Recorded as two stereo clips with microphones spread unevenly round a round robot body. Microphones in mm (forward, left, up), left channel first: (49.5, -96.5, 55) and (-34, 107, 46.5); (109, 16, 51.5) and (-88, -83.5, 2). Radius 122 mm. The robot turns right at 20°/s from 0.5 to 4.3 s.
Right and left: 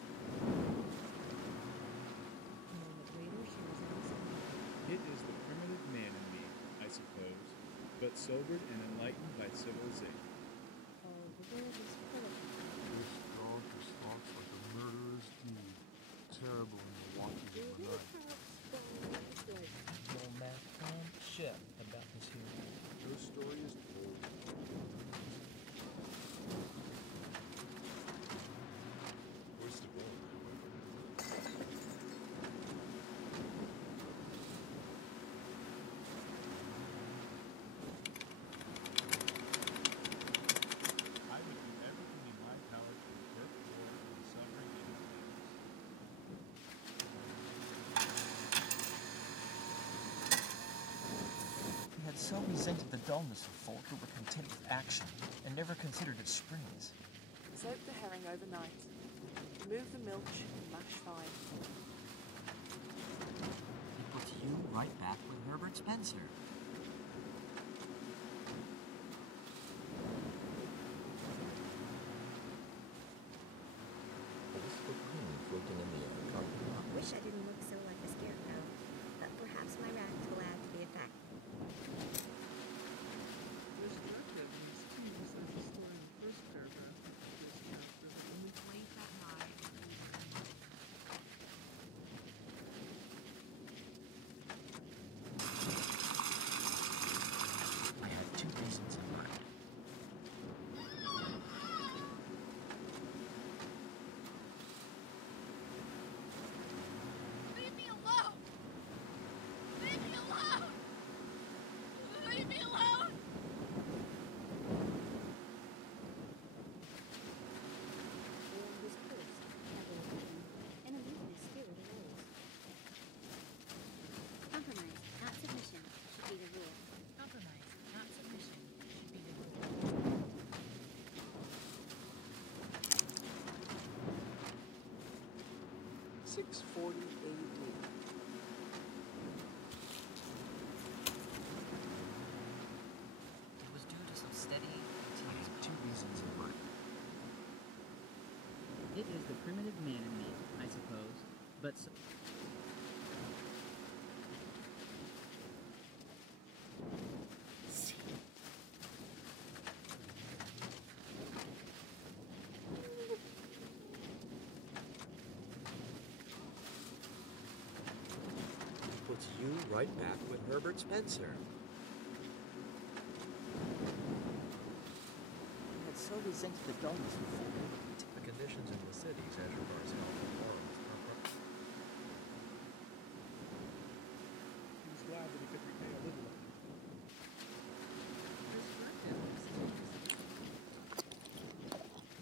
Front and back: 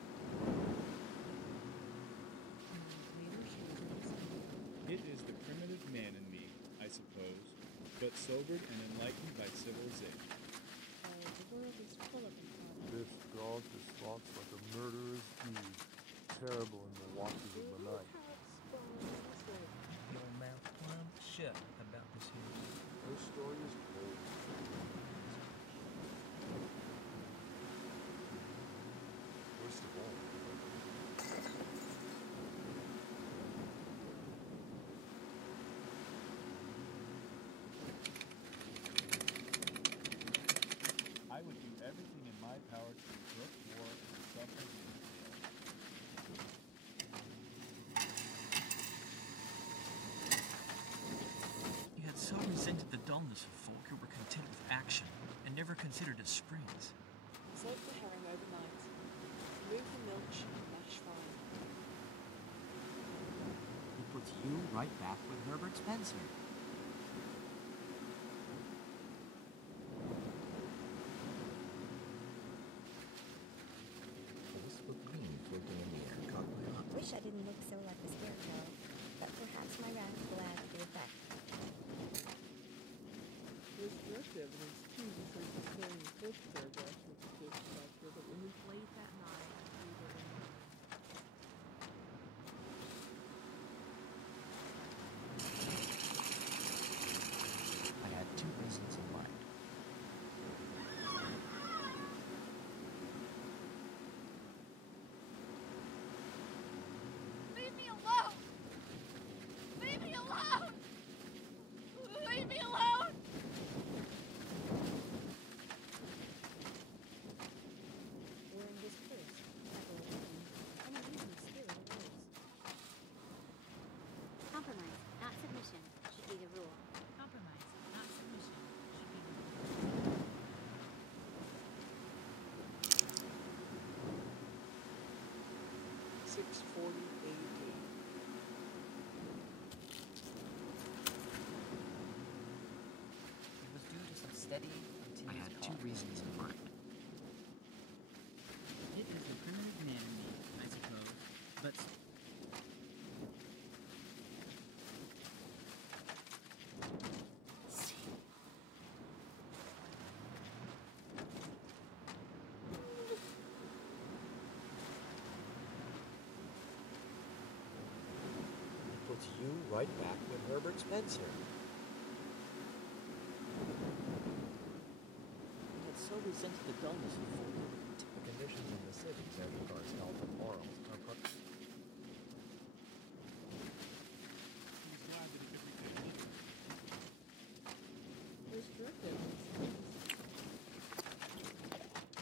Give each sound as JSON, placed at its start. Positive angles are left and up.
{"t": 2.7, "sound": "a woman speaking", "azimuth_deg": 45}
{"t": 4.9, "sound": "a man speaking", "azimuth_deg": -115}
{"t": 11.0, "sound": "a woman speaking", "azimuth_deg": -110}
{"t": 12.9, "sound": "a man speaking", "azimuth_deg": -75}
{"t": 17.5, "sound": "a woman speaking", "azimuth_deg": 75}
{"t": 19.9, "sound": "a man speaking", "azimuth_deg": -10}
{"t": 23.0, "sound": "a man speaking", "azimuth_deg": -80}
{"t": 29.6, "sound": "a man speaking", "azimuth_deg": -85}
{"t": 31.2, "sound": "breaking glass", "azimuth_deg": -20}
{"t": 38.0, "sound": "writing", "azimuth_deg": -110}
{"t": 41.3, "sound": "a man speaking", "azimuth_deg": 110}
{"t": 47.0, "sound": "a dropped coin", "azimuth_deg": 145}
{"t": 52.0, "sound": "a man speaking", "azimuth_deg": -140}
{"t": 57.6, "sound": "a woman speaking", "azimuth_deg": -175}
{"t": 64.0, "sound": "a man speaking", "azimuth_deg": 120}
{"t": 74.5, "sound": "a man speaking", "azimuth_deg": 175}
{"t": 76.9, "sound": "a woman speaking", "azimuth_deg": 150}
{"t": 82.1, "sound": "a camera shutter", "azimuth_deg": -125}
{"t": 83.8, "sound": "a woman speaking", "azimuth_deg": 125}
{"t": 88.6, "sound": "a woman speaking", "azimuth_deg": -80}
{"t": 95.4, "sound": "boiling", "azimuth_deg": 140}
{"t": 98.0, "sound": "a man speaking", "azimuth_deg": 140}
{"t": 100.8, "sound": "a squeak", "azimuth_deg": -70}
{"t": 107.6, "sound": "a shout", "azimuth_deg": -65}
{"t": 118.5, "sound": "a woman speaking", "azimuth_deg": 160}
{"t": 124.5, "sound": "a woman speaking", "azimuth_deg": -70}
{"t": 127.2, "sound": "a woman speaking", "azimuth_deg": 70}
{"t": 132.8, "sound": "crumpling", "azimuth_deg": -150}
{"t": 136.3, "sound": "a woman speaking", "azimuth_deg": -130}
{"t": 139.7, "sound": "sawing", "azimuth_deg": -5}
{"t": 143.6, "sound": "a man speaking", "azimuth_deg": 110}
{"t": 145.3, "sound": "a man speaking", "azimuth_deg": -60}
{"t": 148.9, "sound": "a man speaking", "azimuth_deg": -160}
{"t": 157.7, "sound": "whispering", "azimuth_deg": 130}
{"t": 162.8, "sound": "laughter", "azimuth_deg": 70}
{"t": 168.9, "sound": "a man speaking", "azimuth_deg": 95}
{"t": 175.8, "sound": "a man speaking", "azimuth_deg": -135}
{"t": 178.2, "sound": "a man speaking", "azimuth_deg": 140}
{"t": 181.2, "sound": "a snare drum", "azimuth_deg": -110}
{"t": 184.8, "sound": "a man speaking", "azimuth_deg": -145}
{"t": 188.5, "sound": "a woman speaking", "azimuth_deg": 95}
{"t": 190.1, "sound": "chewing", "azimuth_deg": 155}